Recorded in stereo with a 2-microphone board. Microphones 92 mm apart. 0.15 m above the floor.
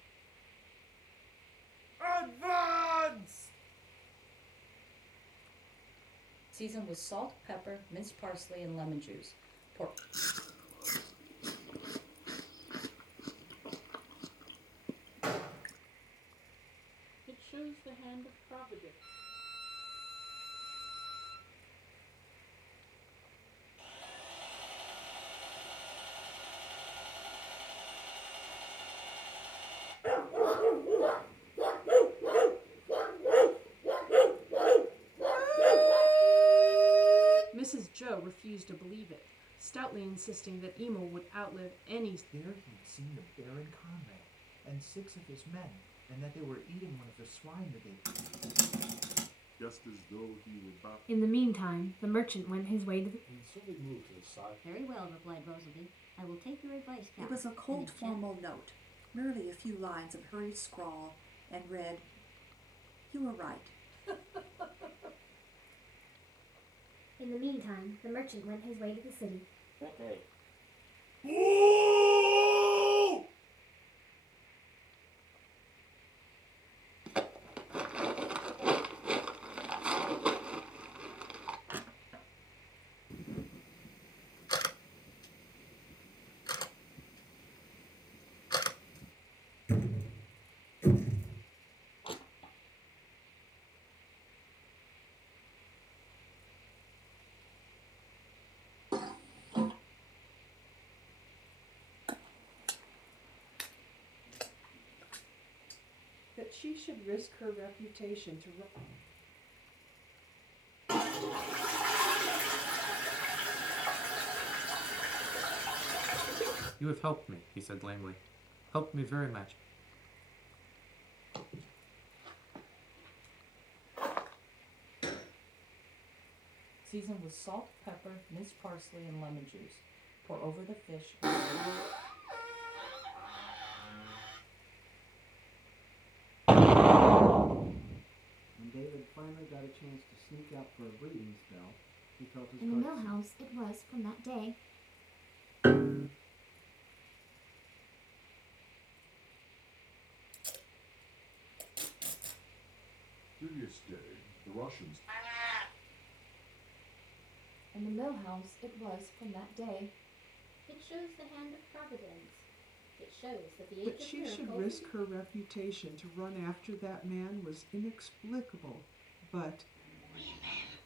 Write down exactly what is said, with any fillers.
Advance! Season with salt, pepper, minced parsley, and lemon juice. Pour. It shows the hand of Providence. Missus Joe refused to believe it, stoutly insisting that Emil would outlive any... There he'd seen the Baron Conrad and six of his men, and that they were eating one of the swine that they... Just as though he were about... In the meantime, the merchant went his way to the... And so they moved to the side. Very well, replied Rosalind. I will take your advice, Count. It was a cold, formal note, merely a few lines of hurried scrawl, and read, "You were right." In the meantime, the merchant went his way to the city. Okay. Whoa! That she should risk her reputation to run. You have helped me, he said lamely. Helped me very much. Season with salt, pepper, minced parsley, and lemon juice. Pour over the fish. David finally got a chance to sneak out for a breathing spell. He felt his In the mill house it was from that day. Previous day, the Russians... In the mill house it was from that day. It shows the hand of Providence. It shows that the That she should risk her reputation to run after that man was inexplicable, but...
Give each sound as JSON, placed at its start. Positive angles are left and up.
{"t": 2.0, "sound": "a shout", "side_deg": -25, "distance_m": 1.8}
{"t": 6.5, "sound": "a woman speaking", "side_deg": -5, "distance_m": 3.0}
{"t": 10.0, "sound": "chewing", "side_deg": 45, "distance_m": 0.5}
{"t": 15.2, "sound": "a gunshot", "side_deg": -10, "distance_m": 4.0}
{"t": 17.3, "sound": "a woman speaking", "side_deg": -25, "distance_m": 4.5}
{"t": 19.0, "sound": "a violin", "side_deg": -5, "distance_m": 2.0}
{"t": 23.8, "sound": "sawing", "side_deg": -15, "distance_m": 2.5}
{"t": 30.0, "sound": "a dog barking", "side_deg": 20, "distance_m": 0.8}
{"t": 35.3, "sound": "a scream", "side_deg": 15, "distance_m": 1.2}
{"t": 37.5, "sound": "a woman speaking", "side_deg": -10, "distance_m": 1.4}
{"t": 42.3, "sound": "a man speaking", "side_deg": -15, "distance_m": 2.0}
{"t": 48.0, "sound": "typing on a keyboard", "side_deg": -35, "distance_m": 1.2}
{"t": 49.6, "sound": "a man speaking", "side_deg": 35, "distance_m": 1.2}
{"t": 51.1, "sound": "a woman speaking", "side_deg": 20, "distance_m": 1.2}
{"t": 53.3, "sound": "a man speaking", "side_deg": -15, "distance_m": 4.0}
{"t": 54.6, "sound": "a woman speaking", "side_deg": -15, "distance_m": 1.3}
{"t": 57.2, "sound": "a woman speaking", "side_deg": -25, "distance_m": 2.0}
{"t": 63.9, "sound": "laughter", "side_deg": -10, "distance_m": 5.0}
{"t": 67.2, "sound": "a woman speaking", "side_deg": -25, "distance_m": 2.0}
{"t": 69.8, "sound": "a rattle", "side_deg": -30, "distance_m": 4.0}
{"t": 71.2, "sound": "a scream", "side_deg": -15, "distance_m": 1.9}
{"t": 77.1, "sound": "dishes clattering", "side_deg": -15, "distance_m": 0.7}
{"t": 81.7, "sound": "crushing", "side_deg": -20, "distance_m": 0.7}
{"t": 83.1, "sound": "a camera shutter", "side_deg": 50, "distance_m": 0.6}
{"t": 89.7, "sound": "a thud", "side_deg": 25, "distance_m": 1.2}
{"t": 92.0, "sound": "crushing", "side_deg": 80, "distance_m": 1.2}
{"t": 98.9, "sound": "a toilet flushing", "side_deg": -55, "distance_m": 1.1}
{"t": 102.1, "sound": "footsteps", "side_deg": -80, "distance_m": 0.6}
{"t": 106.4, "sound": "a woman speaking", "side_deg": -20, "distance_m": 3.0}
{"t": 108.7, "sound": "dripping", "side_deg": -30, "distance_m": 3.0}
{"t": 110.9, "sound": "a toilet flushing", "side_deg": -10, "distance_m": 3.0}
{"t": 116.8, "sound": "a man speaking", "side_deg": 0, "distance_m": 1.2}
{"t": 121.3, "sound": "footsteps", "side_deg": -75, "distance_m": 2.0}
{"t": 125.0, "sound": "a gunshot", "side_deg": 60, "distance_m": 1.0}
{"t": 126.8, "sound": "a woman speaking", "side_deg": -25, "distance_m": 3.5}
{"t": 131.2, "sound": "a cupboard door", "side_deg": -15, "distance_m": 3.5}
{"t": 136.5, "sound": "an explosion", "side_deg": -15, "distance_m": 0.7}
{"t": 138.6, "sound": "a man speaking", "side_deg": 15, "distance_m": 1.6}
{"t": 142.6, "sound": "a woman speaking", "side_deg": 0, "distance_m": 1.3}
{"t": 145.6, "sound": "a piano", "side_deg": -25, "distance_m": 0.5}
{"t": 150.3, "sound": "tape being pulled", "side_deg": -60, "distance_m": 2.0}
{"t": 153.4, "sound": "a man speaking", "side_deg": -15, "distance_m": 2.5}
{"t": 155.1, "sound": "a cat meowing", "side_deg": -15, "distance_m": 2.5}
{"t": 157.7, "sound": "a woman speaking", "side_deg": -15, "distance_m": 4.5}
{"t": 160.7, "sound": "a woman speaking", "side_deg": -25, "distance_m": 3.0}
{"t": 163.8, "sound": "a woman speaking", "side_deg": -5, "distance_m": 1.5}
{"t": 169.8, "sound": "whispering", "side_deg": -30, "distance_m": 4.0}